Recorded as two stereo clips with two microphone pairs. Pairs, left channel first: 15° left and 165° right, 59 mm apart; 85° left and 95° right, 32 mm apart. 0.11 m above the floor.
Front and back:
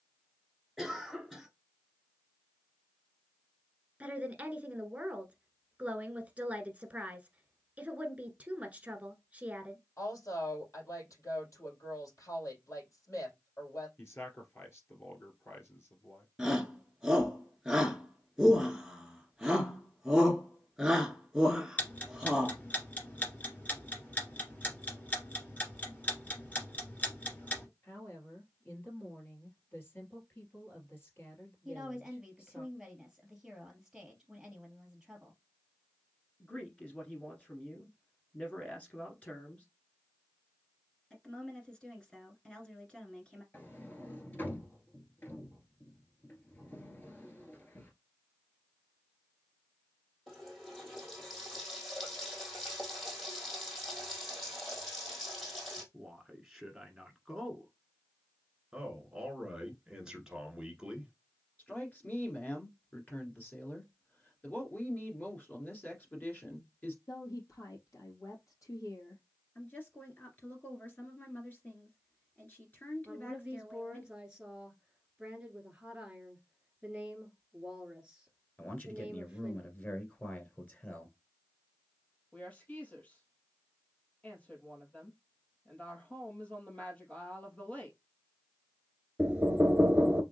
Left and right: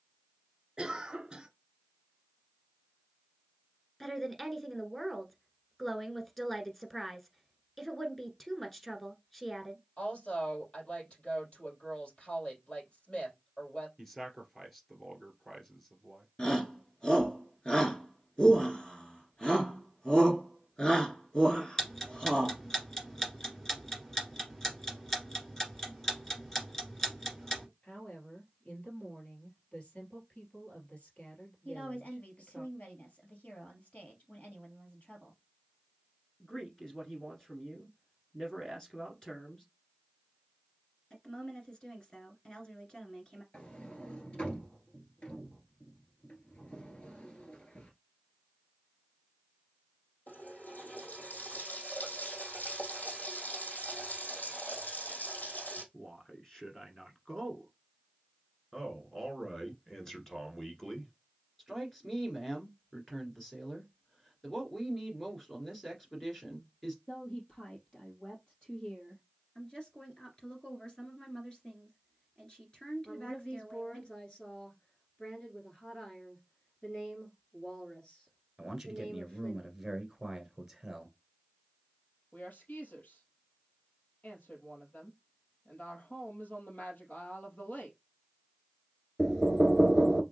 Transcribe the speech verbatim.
Better than anything in the world, glowing with delighted surprise. If it wouldn't be too much trouble, she added. Also, I'd like to go to a girls' college like Smith or West. He sacrificed the vulgar prizes of life. However, in the morning, the simple people of the scattered village... He'd always envied the cooing readiness of the hero on the stage when anyone was in trouble. Greek is what he wants from you. Never ask about terms. At the moment of his doing so, an elderly gentleman came up. Why should I not go? Oh, all right, answered Tom weakly. Strikes me, ma'am, returned the sailor, that what we need most on this expedition is... Though he piped, I wept to hear. I'm just going up to look over some of my mother's things, and she turned to the back stairway. On one of these boards I saw, branded with a hot iron, the name Walrus. I want you to get me a room at a very quiet hotel. We are Skeezers, answered one of them, and our home is on the magic isle of the lake.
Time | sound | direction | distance
0.8 | a cough | 60° right | 1.1 m
4.0 | a woman speaking | 160° left | 1.1 m
10.0 | a woman speaking | 35° left | 3.5 m
14.0 | a man speaking | 5° left | 1.6 m
16.4 | a shout | 115° left | 1.2 m
21.8 | ticking | 25° left | 1.7 m
27.8 | a woman speaking | 50° left | 3 m
31.6 | a woman speaking | 110° left | 2 m
36.4 | a man speaking | 40° left | 1.3 m
41.1 | a woman speaking | 70° left | 1.3 m
43.5 | a sliding door | 50° left | 1.5 m
50.3 | a running tap | 95° left | 2.5 m
55.9 | a man speaking | 105° left | 1.1 m
58.7 | a man speaking | 130° left | 1.4 m
61.6 | a woman speaking | 15° left | 1.9 m
67.1 | a woman speaking | 35° left | 2.5 m
69.5 | a woman speaking | 45° left | 2 m
73.0 | a woman speaking | 125° left | 1.5 m
78.6 | a man speaking | 15° right | 1.6 m
82.3 | a woman speaking | 75° left | 2.5 m
89.2 | knocking | 140° left | 0.9 m